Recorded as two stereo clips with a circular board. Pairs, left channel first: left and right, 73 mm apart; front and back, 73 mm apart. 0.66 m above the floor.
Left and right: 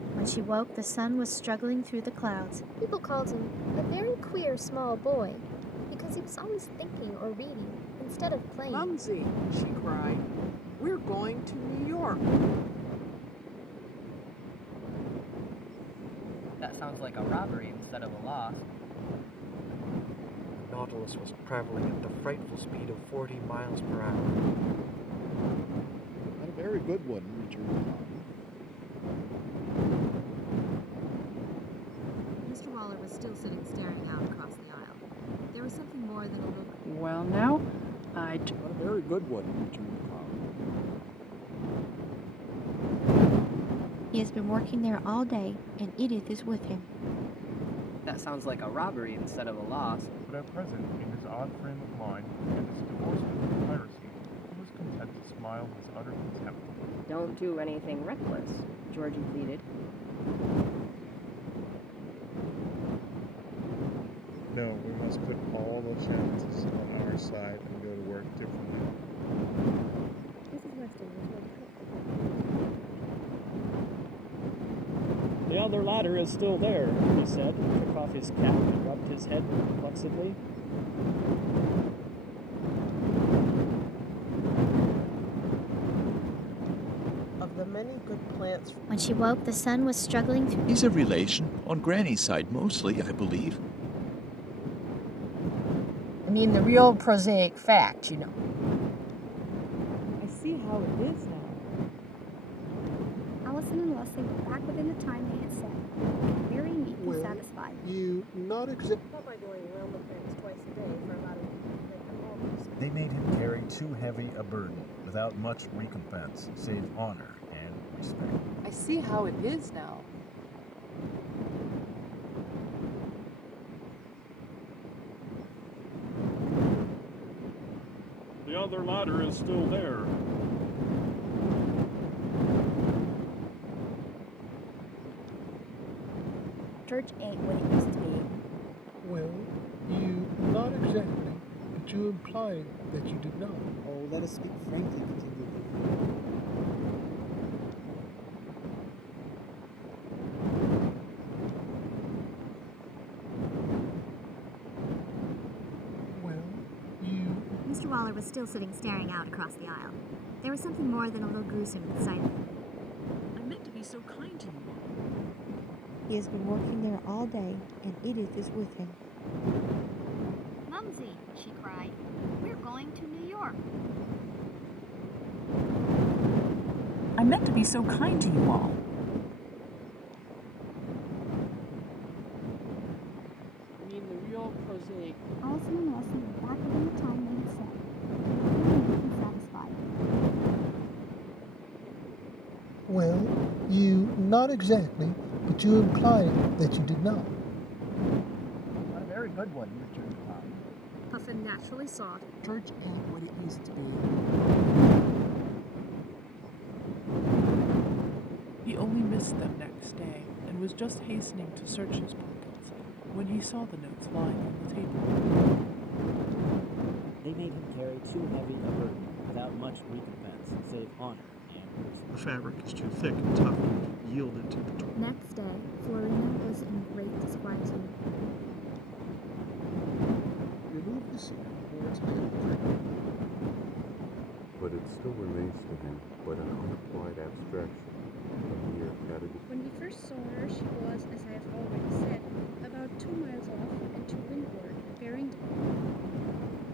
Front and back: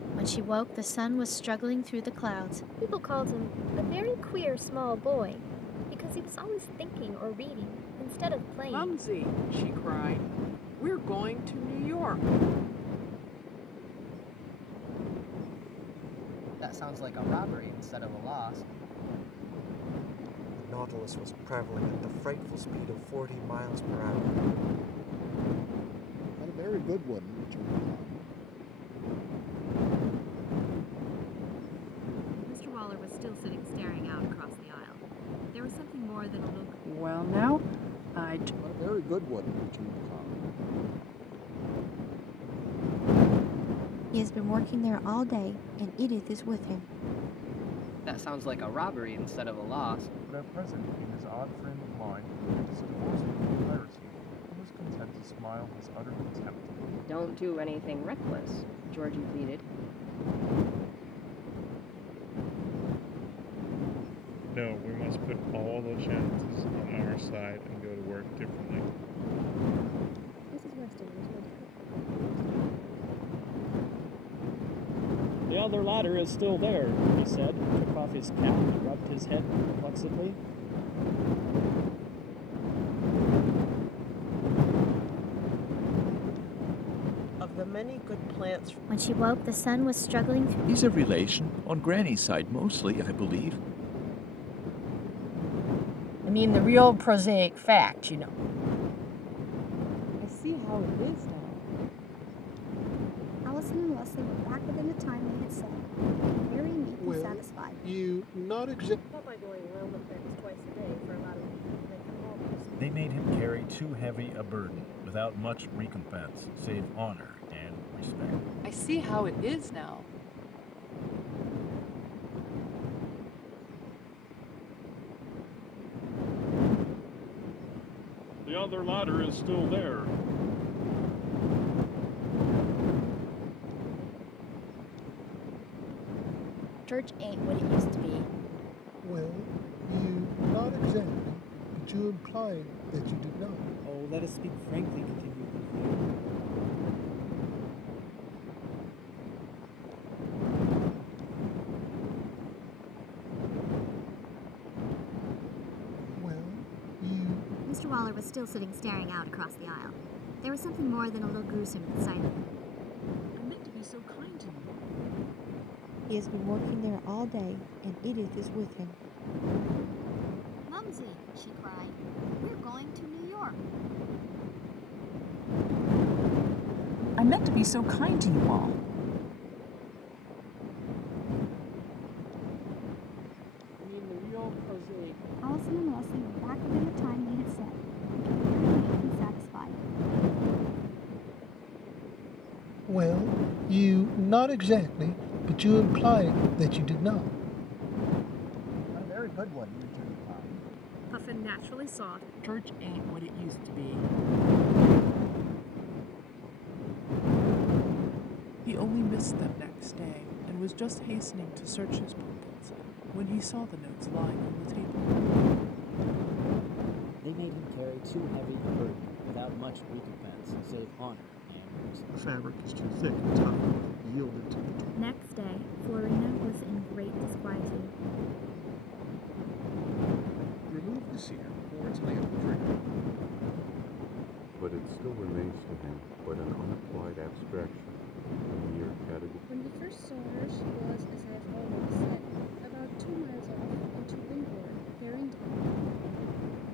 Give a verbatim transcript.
When she woke, the sun was struggling through the clouds. People called him a very queer small boy, because he was always thinking or reading instead of playing. Mumsy, she cried, we're going to New York. That sounds like a robbery instead of a loss. The Nautilus was traveling at the frightful speed of forty miles per hour. Not a very good one, Richard. Mister Waller was still sitting staring out across the aisle. There was something more than a look. Well, now, I... Not a very good one, Richard. He has been working there all day, and Edith is with him. That sounds like a robbery instead of a loss. But at present, in his odd frame of mind, and his divorce from piracy, he was content to smile his utter contempt. Don't do anything reckless, Georgie pleaded. No, we must put all the chances on our side and go to work differently. Missus Weston was like... The other ladder is still there, he said, took off his cap and rubbed his head perplexedly. Of the many good plants... When she woke, the sun was struggling through... He's a relation, on Granny's side mostly, I believe. I mean, the real prosaic fact, you know. I see how it is now. Allison and Leslie were back within the time they had set, very meek and well, satisfied. You not exactly... Not by going around the fence twice a day for about a week. They come almost. They made him carry too heavy a burden, without much recompense, save honor and respect. I see how it is now. The other ladder is still there. Church ain't what it used to be. Well, you not exactly, but you implied that you did not. Oh, let us speak frankly, continued the vicar. Well, you... Mister Waller was still sitting staring out across the aisle. There was something more than a little gruesome at the sight of him. I meant to be so kind to you. He has been working there all day, and Edith is with him. Mumsy, she cried, we're going to New York. I meant to be so kind to you all. I mean, the real prosaic. Allison and Leslie were back within the time they had set, and satisfied. Well, you not exactly. But you implied that you did not. Not a very good one, Richard. Puffin naturally saw it. Church ain't what it used to be. He only missed them next day, and was just hastening to search his pockets when he saw the notes lying on the table. They made him carry too heavy a burden, without much recompense, save honor. The fabric is too thick and tough and yielded to the torch. Next day, Florina was in great disquietude. Remove the seal, or it's made of But it still remains to him but an unapplied abstraction, a mere category. When he first saw her, she was, as I have already said, about two miles off and to windward, bearing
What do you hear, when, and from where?
0.2 s a woman speaking: 85° right
2.8 s a woman speaking: 115° left
8.7 s a woman speaking: 60° left
16.6 s a man speaking: 155° left
20.6 s a man speaking: 155° left
26.4 s a man speaking: 160° right
32.5 s a woman speaking: 115° right
36.9 s a woman speaking: 150° left
38.6 s a man speaking: 150° left
44.1 s a woman speaking: 25° left
48.1 s a man speaking: 60° left
50.3 s a man speaking: 155° left
57.0 s a woman speaking: 60° left
64.5 s a man speaking: 110° left
70.5 s a woman speaking: 155° right
75.5 s a man speaking: 135° right
87.4 s a woman speaking: 95° left
88.9 s a woman speaking: 170° left
90.7 s a man speaking: 160° right
96.3 s a woman speaking: 125° right
100.2 s a woman speaking: 140° right
103.5 s a woman speaking: 155° right
107.0 s a man speaking: 80° left
109.1 s a woman speaking: 55° left
112.8 s a man speaking: 120° left
118.6 s a woman speaking: 90° right
128.5 s a man speaking: 55° left
136.9 s a woman speaking: 85° left
139.0 s a man speaking: 155° right
143.8 s a man speaking: 125° left
156.2 s a man speaking: 155° left
157.7 s a woman speaking: 140° right
163.4 s a woman speaking: straight behind
166.1 s a woman speaking: 135° left
170.7 s a woman speaking: 160° right
177.2 s a woman speaking: 145° left
183.8 s a woman speaking: 175° left
185.4 s a woman speaking: 85° left
192.9 s a man speaking: 100° left
198.9 s a man speaking: 155° left
201.1 s a woman speaking: 125° right
202.4 s a woman speaking: 65° left
208.7 s a woman speaking: 35° left
217.2 s a man speaking: 140° right
222.1 s a man speaking: straight behind
224.9 s a woman speaking: 65° left
230.7 s a man speaking: 80° left
234.6 s a man speaking: 125° left
239.5 s a woman speaking: 170° left